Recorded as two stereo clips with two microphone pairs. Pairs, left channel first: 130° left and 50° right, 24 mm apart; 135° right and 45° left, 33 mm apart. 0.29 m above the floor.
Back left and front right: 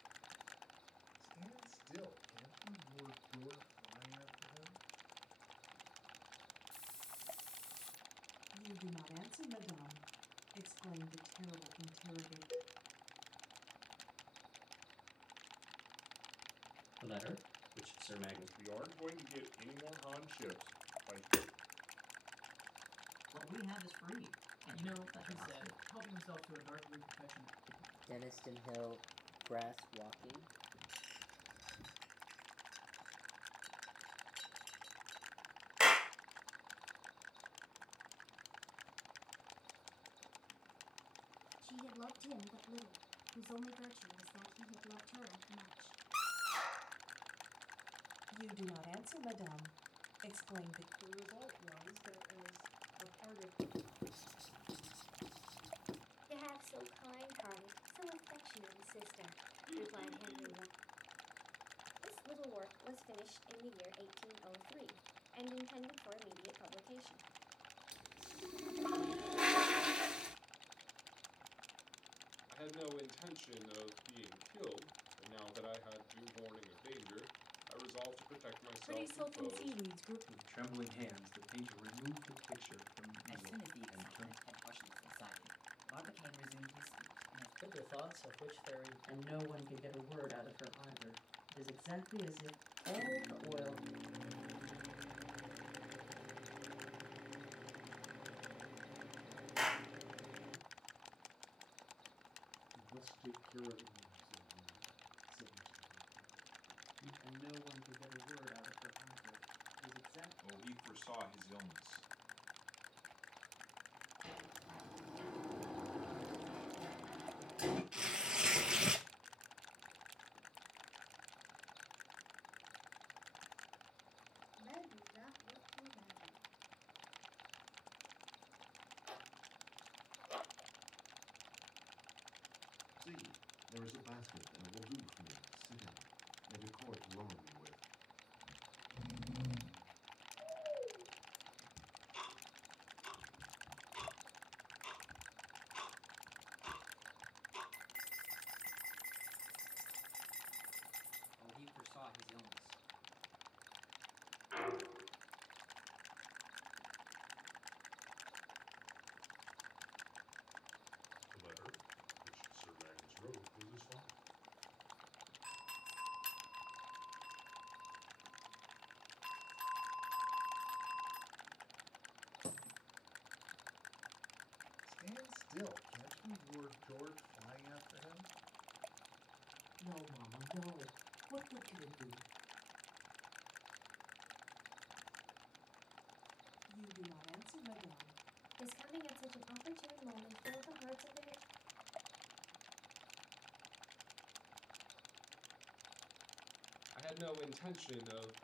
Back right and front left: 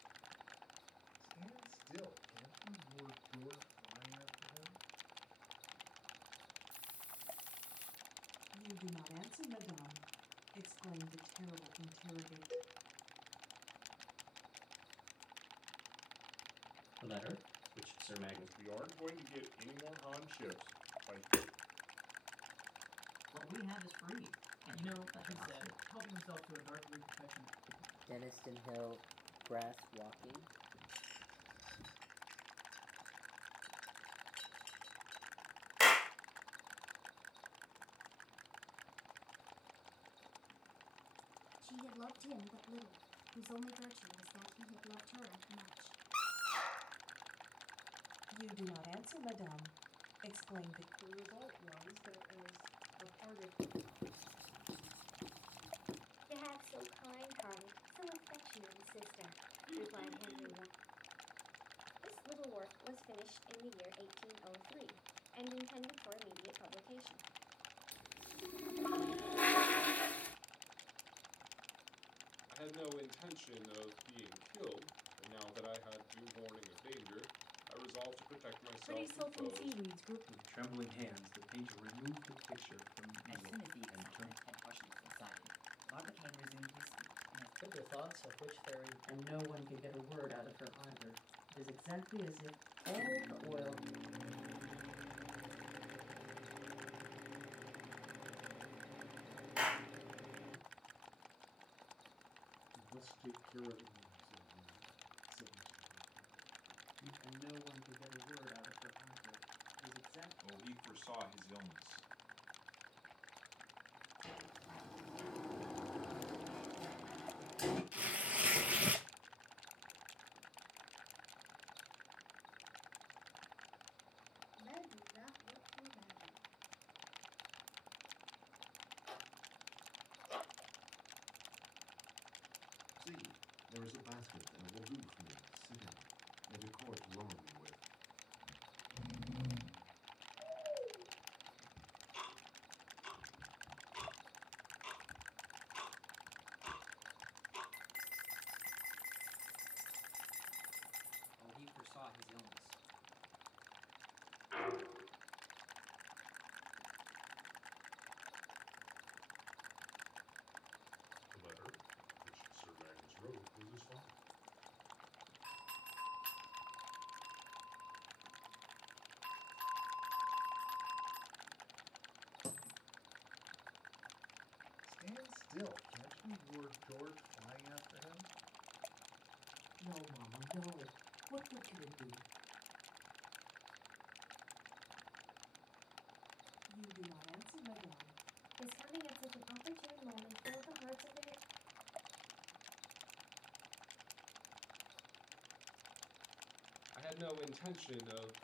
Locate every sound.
1.2 s a man speaking: 150° right, 1.6 m; by 4.8 s 5° right, 2.5 m
6.7 s a hiss: 70° left, 0.6 m
8.5 s a woman speaking: 10° right, 2 m
12.5 s a cowbell: 45° right, 3 m
17.0 s a man speaking: 25° left, 1.9 m
18.6 s a man speaking: 125° left, 1.5 m
21.3 s hammering: 135° right, 0.5 m
23.3 s a man speaking: 5° right, 2.5 m
24.7 s a man speaking: 170° right, 1.8 m
27.7 s footsteps: 105° left, 1.2 m; by 31.9 s 35° right, 1.6 m
30.9 s a clink: 130° right, 0.7 m
35.8 s a clap: 40° right, 0.9 m
41.6 s a woman speaking: 155° left, 2.5 m
46.1 s a scream: 125° right, 1.4 m
48.3 s a woman speaking: 100° right, 1.2 m
51.0 s a woman speaking: 80° left, 1.5 m
53.6 s writing: 50° left, 0.8 m
56.3 s a woman speaking: 165° right, 1.1 m
59.7 s throat clearing: 5° right, 4 m
62.0 s a woman speaking: 130° right, 0.9 m
67.9 s a toilet flushing: 100° right, 0.6 m
72.5 s a man speaking: 140° left, 1.2 m
78.9 s a woman speaking: 50° left, 0.9 m
80.3 s a man speaking: 100° left, 1.9 m
83.3 s a man speaking: 80° left, 1.2 m
87.6 s a man speaking: 140° right, 1.5 m
89.1 s a woman speaking: 90° left, 2.0 m
92.8 s a microwave: 5° right, 3.5 m
99.6 s a clap: 10° left, 1.4 m
102.8 s a man speaking: 45° right, 3.5 m
107.2 s a woman speaking: 20° right, 1.7 m
110.4 s a man speaking: 100° left, 2.0 m
114.2 s a sliding door: 55° right, 1.9 m
117.9 s tearing paper: 5° left, 1.1 m
124.5 s a woman speaking: 10° right, 4 m
129.1 s a zipper: 45° right, 2 m
133.0 s a man speaking: 125° left, 3 m
138.4 s snoring: straight ahead, 3 m
141.8 s ticking: 165° left, 3 m
147.7 s cutlery clinking: 105° left, 1.0 m
151.4 s a man speaking: 140° left, 2 m
154.5 s a clunk: 30° right, 2 m
161.3 s a man speaking: 110° left, 3.5 m
165.4 s a doorbell: 5° left, 3 m
172.4 s a dropped coin: 125° left, 1.8 m
174.9 s a man speaking: 170° left, 1.5 m
179.8 s a woman speaking: 10° left, 3 m
186.7 s a woman speaking: 60° left, 2 m
188.6 s a woman speaking: 25° left, 1.7 m
190.4 s cutlery clinking: 20° right, 3.5 m
196.9 s a man speaking: 5° left, 1.1 m